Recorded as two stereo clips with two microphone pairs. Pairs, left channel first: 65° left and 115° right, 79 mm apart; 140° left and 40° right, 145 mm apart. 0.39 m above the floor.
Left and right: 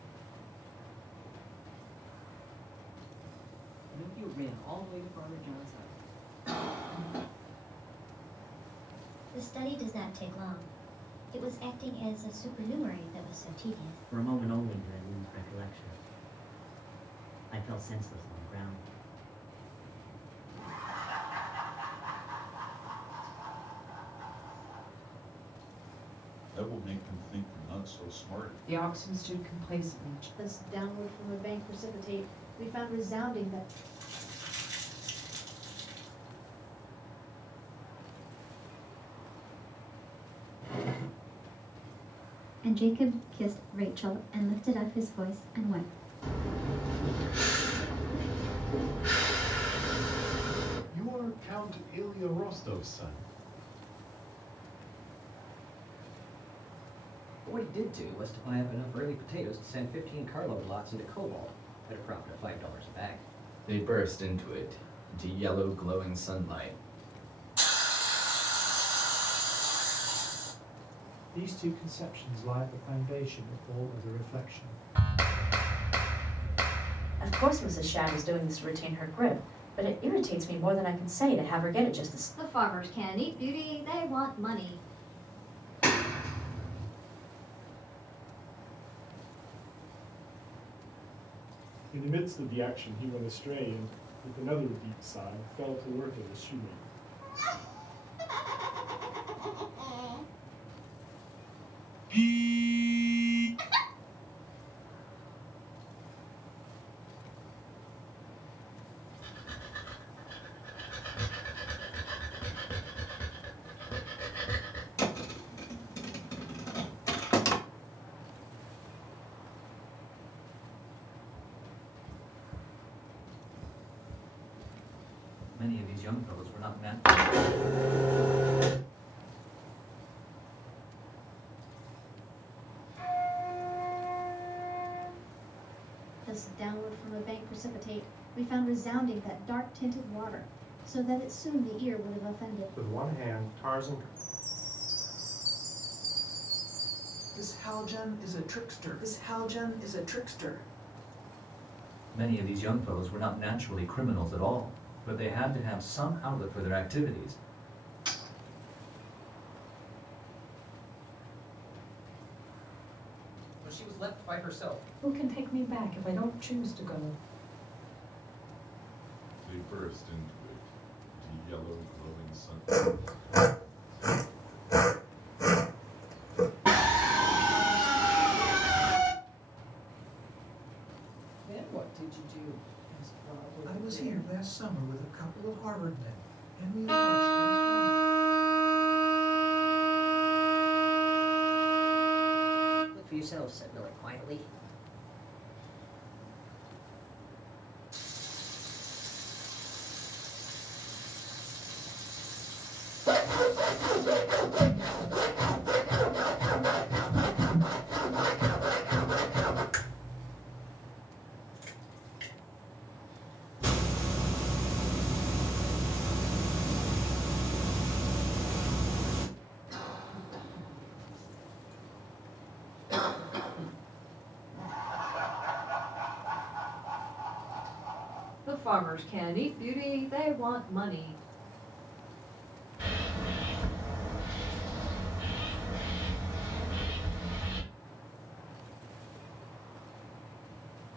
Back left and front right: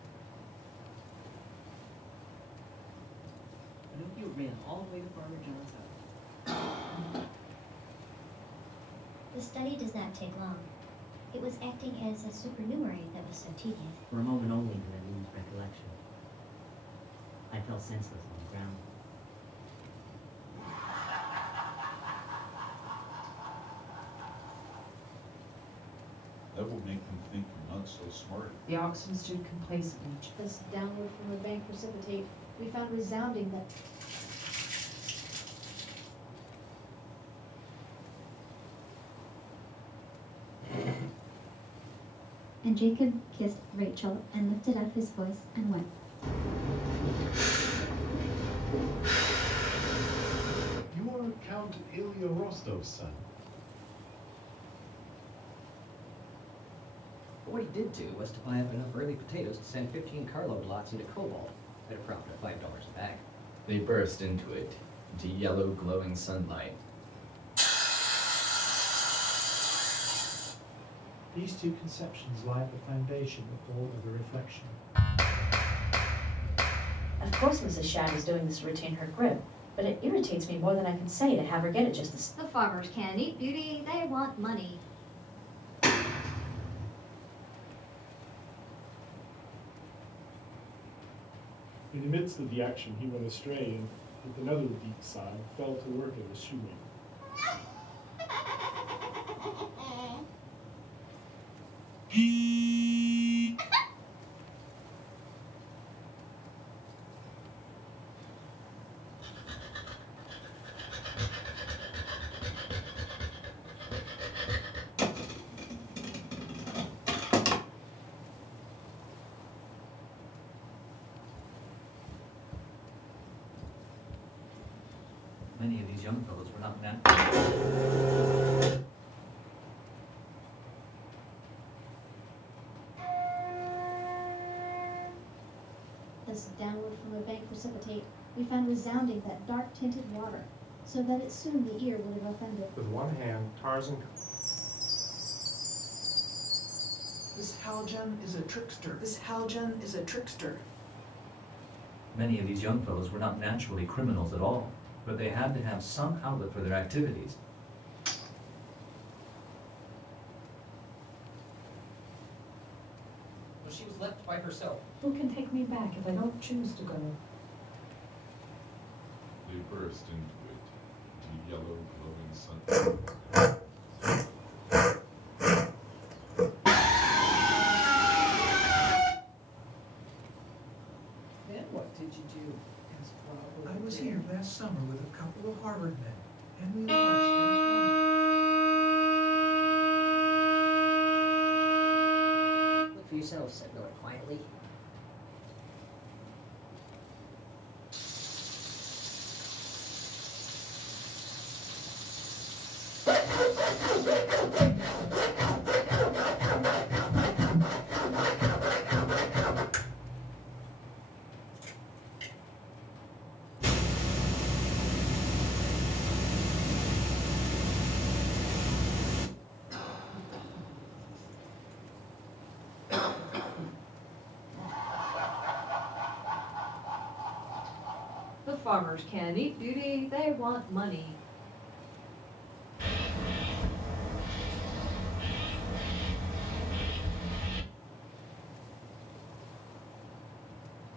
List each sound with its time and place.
3.9 s a man speaking: 70° right, 1.8 m
6.5 s a cough: 130° right, 1.1 m
9.3 s a woman speaking: 10° right, 1.4 m
14.1 s a man speaking: 20° right, 1.1 m
20.5 s laughter: 70° right, 1.2 m
26.5 s a man speaking: 25° right, 1.6 m
28.7 s a woman speaking: 15° left, 1.3 m
30.4 s a woman speaking: 55° right, 0.8 m
33.7 s crumpling: 65° right, 1.4 m
40.6 s a drawer: 135° left, 0.6 m
42.6 s a woman speaking: 170° left, 0.9 m
46.2 s breathing: 75° left, 1.2 m
50.9 s a man speaking: 90° right, 1.8 m
57.5 s a man speaking: 160° right, 0.9 m
63.7 s a man speaking: 65° right, 1.1 m
67.6 s a hiss: 45° right, 1.7 m
71.3 s a man speaking: 60° right, 1.6 m
75.0 s a clap: 160° right, 0.7 m
77.2 s a woman speaking: 95° right, 1.8 m
82.4 s a woman speaking: 65° left, 1.2 m
85.8 s a clap: 75° left, 0.8 m
91.9 s a man speaking: 85° right, 1.6 m
97.2 s laughter: 110° right, 1.6 m
102.1 s a phone buzzing: straight ahead, 0.8 m
103.6 s a giggle: 110° right, 0.8 m
109.2 s breathing: 5° left, 0.8 m
115.0 s a thud: 20° left, 0.8 m
121.3 s tapping: 125° right, 0.6 m
125.5 s a man speaking: 5° left, 1.5 m
127.0 s a drill: 80° right, 0.6 m
133.0 s a flute: 5° left, 0.5 m
136.3 s a woman speaking: 150° left, 1.1 m
142.8 s a man speaking: 75° right, 1.0 m
144.2 s a chime: 50° right, 1.1 m
147.4 s a woman speaking: 85° right, 1.9 m
149.0 s a woman speaking: 130° right, 1.0 m
152.1 s a man speaking: 20° left, 1.7 m
158.1 s a dropped coin: 95° right, 1.4 m
163.6 s a man speaking: 55° right, 2.0 m
165.0 s a woman speaking: 25° right, 1.4 m
169.5 s a man speaking: 10° left, 1.7 m
172.7 s sawing: 50° left, 0.5 m
176.7 s a scream: 140° right, 1.1 m
181.4 s a woman speaking: 40° right, 1.7 m
183.7 s a man speaking: 110° right, 1.6 m
186.9 s a violin: 115° left, 0.6 m
192.9 s a man speaking: 160° left, 0.8 m
197.9 s frying: 85° right, 0.9 m
203.1 s scissors: 110° right, 1.6 m
209.7 s a crack: 25° right, 1.6 m
213.6 s a hiss: 60° right, 1.8 m
219.7 s a cough: 110° right, 1.6 m
224.5 s laughter: 90° right, 1.1 m
228.5 s a woman speaking: 95° right, 0.8 m
232.8 s a bird: 55° right, 1.8 m